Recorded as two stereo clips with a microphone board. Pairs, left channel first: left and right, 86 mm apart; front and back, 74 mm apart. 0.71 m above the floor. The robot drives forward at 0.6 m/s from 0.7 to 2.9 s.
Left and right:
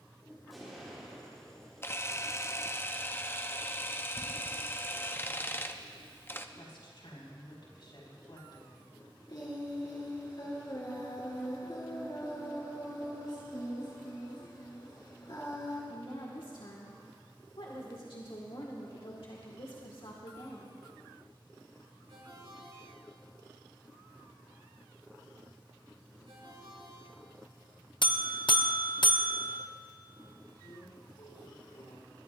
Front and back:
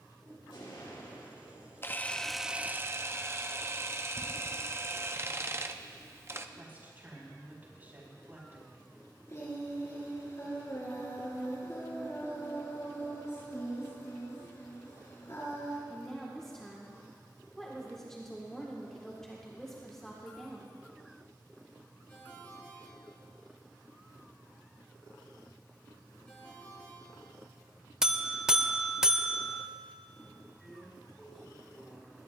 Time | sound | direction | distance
0.5 | an explosion | straight ahead | 4 m
1.8 | a camera shutter | 40° left | 0.6 m
6.6 | a woman speaking | 115° left | 5 m
9.3 | singing | 50° left | 3.5 m
15.9 | a woman speaking | 85° left | 1.9 m
22.1 | a ringtone | 70° right | 6 m
28.0 | a buzzer | 100° left | 0.6 m
30.6 | a drawer | 90° left | 7.5 m